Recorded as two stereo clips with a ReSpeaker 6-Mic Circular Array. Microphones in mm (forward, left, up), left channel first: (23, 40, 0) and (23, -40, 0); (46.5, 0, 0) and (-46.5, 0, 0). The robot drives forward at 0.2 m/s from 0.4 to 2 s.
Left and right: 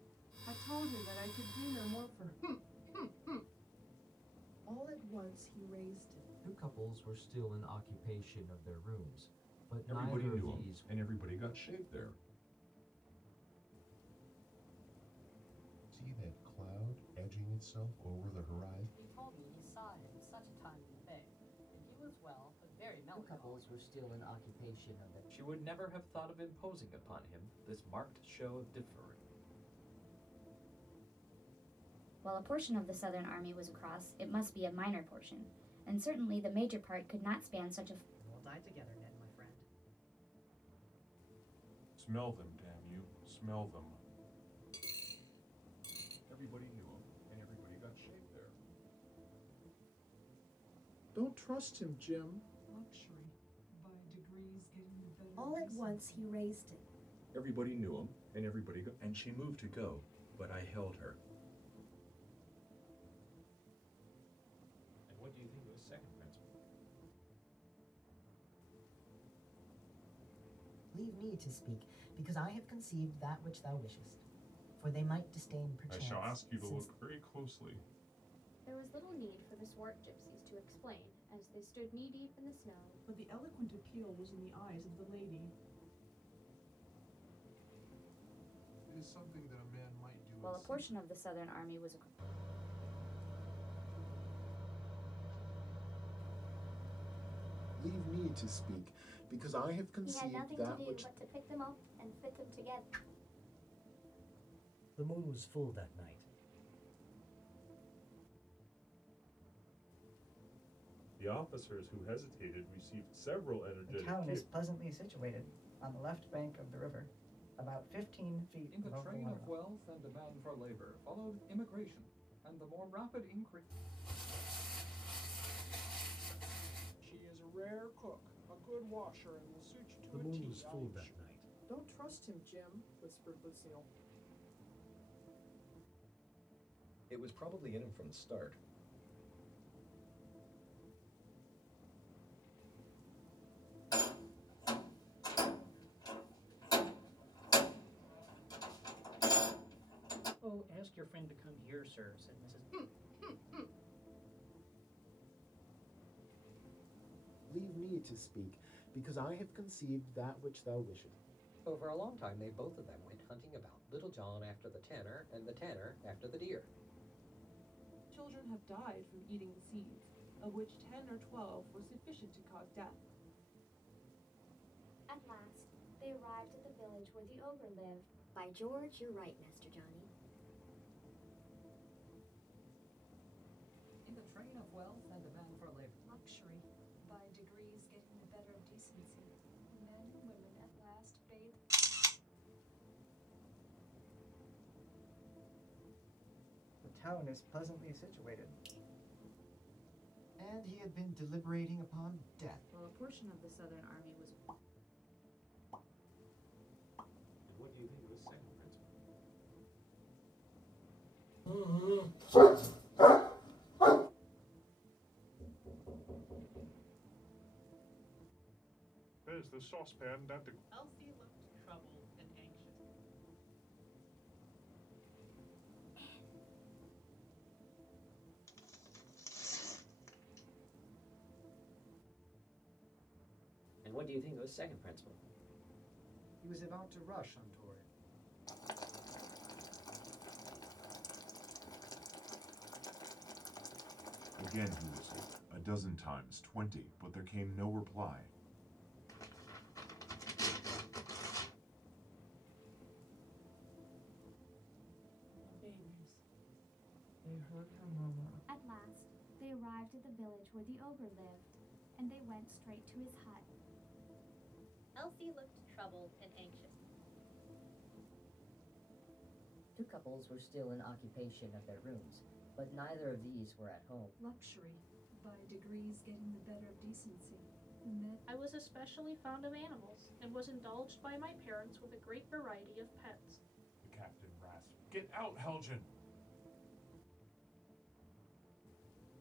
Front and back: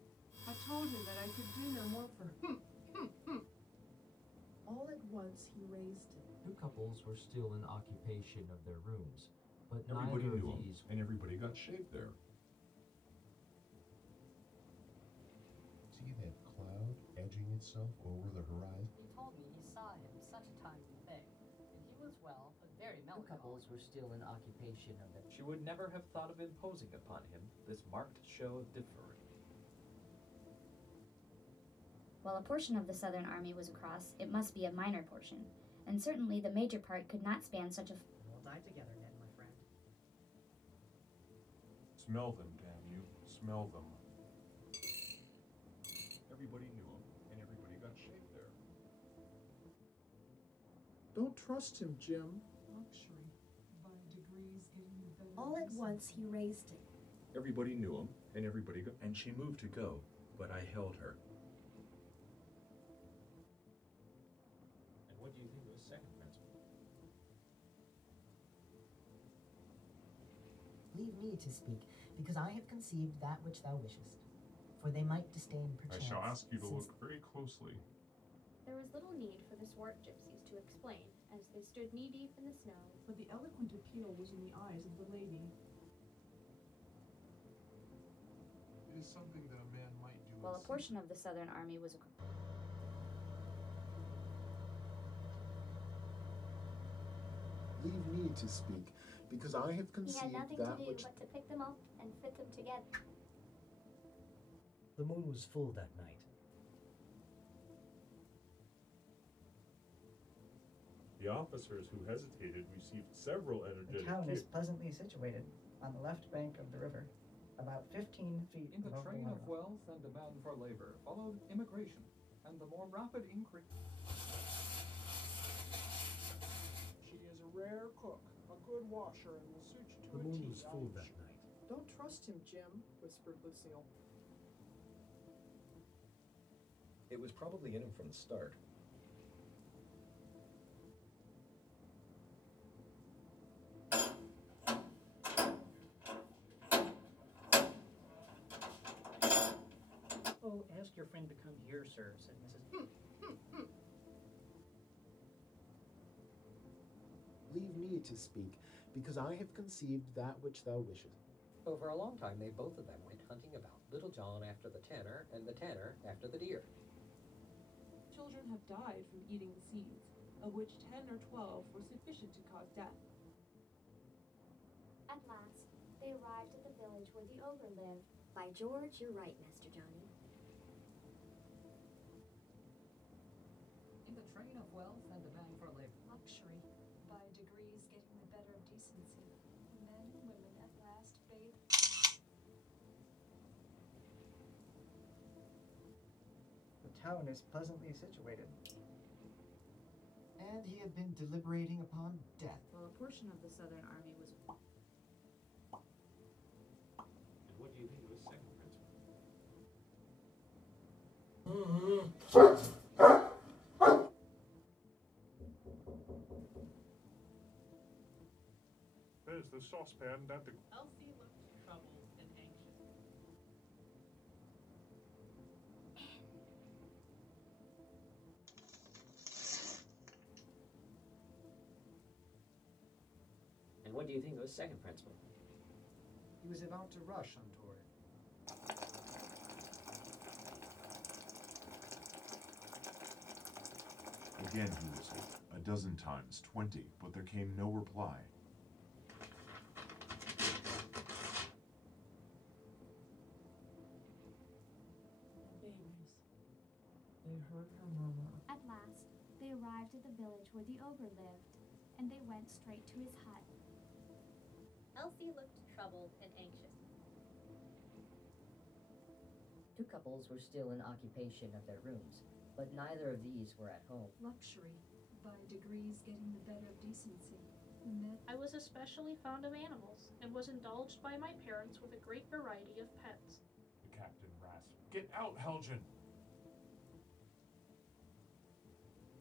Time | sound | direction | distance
0.5 | a woman speaking | 90° left | 2.0 m
2.4 | laughter | 70° left | 1.0 m
4.7 | a woman speaking | 165° left | 1.7 m
6.4 | a man speaking | 170° left | 2 m
9.9 | a man speaking | 160° left | 1.7 m
15.9 | a man speaking | 175° left | 2 m
19.0 | a man speaking | 145° left | 1.6 m
23.1 | a man speaking | 110° left | 1.6 m
25.3 | a man speaking | 170° left | 1.5 m
32.2 | a woman speaking | 160° right | 1.2 m
38.2 | a man speaking | 145° left | 1.9 m
42.0 | a man speaking | straight behind | 1.7 m
44.7 | a dropped coin | 125° left | 0.6 m
46.3 | a man speaking | 115° left | 1.6 m
51.1 | a woman speaking | 30° right | 0.9 m
52.7 | a woman speaking | 175° left | 2.5 m
55.4 | a woman speaking | 130° right | 1.0 m
57.3 | a man speaking | 120° right | 1.1 m
59.0 | a man speaking | 130° left | 1.0 m
65.1 | a man speaking | 170° right | 1.7 m
70.9 | a man speaking | 175° left | 2 m
75.9 | a man speaking | 155° left | 2.0 m
78.7 | a woman speaking | 115° left | 1.6 m
83.1 | a woman speaking | 175° left | 2 m
88.9 | a man speaking | 145° left | 1.7 m
90.4 | a woman speaking | 110° left | 1.0 m
92.2 | a microwave | 175° right | 1.6 m
97.8 | a man speaking | 170° right | 1.1 m
100.0 | a woman speaking | 130° right | 0.9 m
102.9 | a whoosh | 160° left | 1.2 m
105.0 | a man speaking | 65° left | 0.9 m
111.2 | a man speaking | 135° left | 1.6 m
113.9 | a man speaking | straight behind | 1.9 m
118.7 | a man speaking | 165° right | 1.2 m
123.7 | crumpling | 165° left | 1.8 m
127.0 | a woman speaking | straight behind | 1.2 m
130.1 | a man speaking | 20° right | 0.8 m
131.7 | a woman speaking | 120° left | 1.0 m
137.1 | a man speaking | 160° right | 1.0 m
143.9 | a rattle | 115° left | 1.1 m
150.4 | a man speaking | 165° right | 1.0 m
152.7 | laughter | 170° right | 0.9 m
157.5 | a man speaking | 65° left | 0.8 m
161.7 | a man speaking | 135° left | 1.5 m
168.1 | a woman speaking | 160° left | 1.6 m
175.1 | a woman speaking | 170° left | 2 m
178.3 | a woman speaking | 150° left | 1.1 m
184.1 | a man speaking | 140° right | 1.8 m
186.0 | a woman speaking | 170° left | 2 m
191.7 | a camera shutter | 140° right | 0.5 m
196.8 | a man speaking | 75° left | 1.0 m
198.7 | dripping | 170° right | 0.7 m
200.4 | a man speaking | 170° left | 2 m
202.7 | a woman speaking | 45° right | 0.9 m
204.5 | a pop | 160° left | 1.8 m
207.5 | a man speaking | 80° left | 1.1 m
211.5 | a dog barking | 95° left | 0.9 m
215.4 | knocking | 160° left | 1.8 m
219.3 | a man speaking | 155° left | 0.9 m
220.7 | a woman speaking | 170° left | 1.8 m
226.0 | whispering | 70° left | 1.1 m
228.5 | tearing paper | 130° left | 0.6 m
233.8 | a man speaking | 125° left | 1.1 m
236.4 | a man speaking | 135° right | 1.3 m
238.5 | boiling | 120° left | 0.5 m
244.4 | a man speaking | 155° right | 1.6 m
249.1 | tearing paper | 120° left | 0.9 m
255.3 | a woman speaking | straight behind | 1.7 m
258.5 | a woman speaking | 75° right | 0.8 m
264.9 | a woman speaking | 35° left | 0.9 m
269.8 | a man speaking | 120° left | 1.7 m
274.2 | a woman speaking | 135° right | 1.5 m
278.3 | a woman speaking | 120° right | 1.0 m
283.8 | a man speaking | 170° right | 2.0 m